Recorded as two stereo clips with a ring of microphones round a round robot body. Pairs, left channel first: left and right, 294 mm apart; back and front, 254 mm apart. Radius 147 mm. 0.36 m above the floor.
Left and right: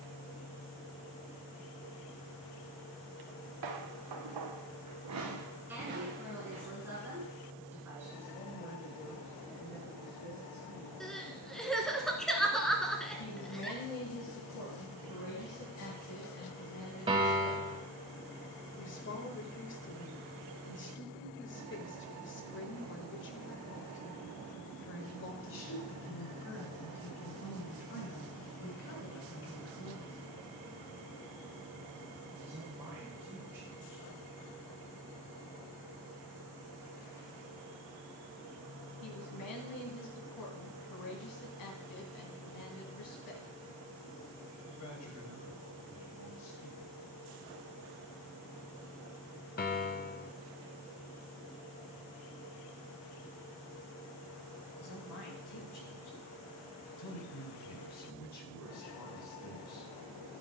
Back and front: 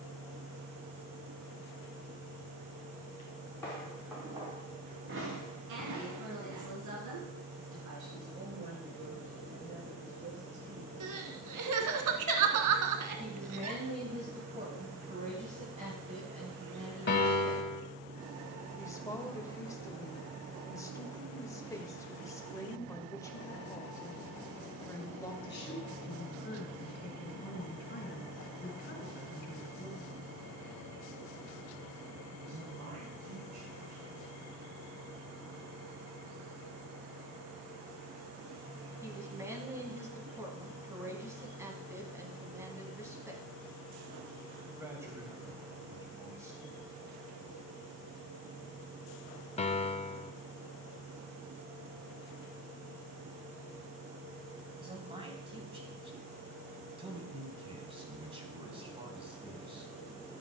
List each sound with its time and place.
3.2 s footsteps: 105° right, 3 m; by 6.7 s 20° right, 3 m
5.7 s a woman speaking: 5° right, 4.5 m
8.3 s a woman speaking: 55° left, 5 m
11.0 s crying: straight ahead, 1.2 m
13.2 s a woman speaking: 60° left, 3.5 m
17.1 s a piano: 155° right, 1.7 m
18.8 s a woman speaking: 110° left, 1.4 m
25.4 s a woman speaking: 135° left, 4 m
32.4 s a man speaking: 10° right, 3 m
39.0 s a woman speaking: 80° left, 3 m
44.7 s a man speaking: 75° left, 2 m
49.6 s a piano: 130° left, 0.5 m
54.8 s a man speaking: 65° left, 3.5 m
57.0 s a man speaking: 65° left, 2.5 m